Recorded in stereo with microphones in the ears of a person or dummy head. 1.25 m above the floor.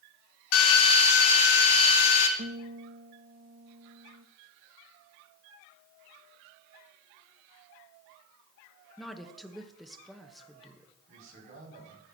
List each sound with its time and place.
0.5 s a drill: 85° left, 2 m
2.4 s a guitar: 45° right (ahead or behind), 0.9 m
9.0 s a woman speaking: centre (ahead or behind), 1.4 m
11.1 s a man speaking: 50° right (ahead or behind), 7.5 m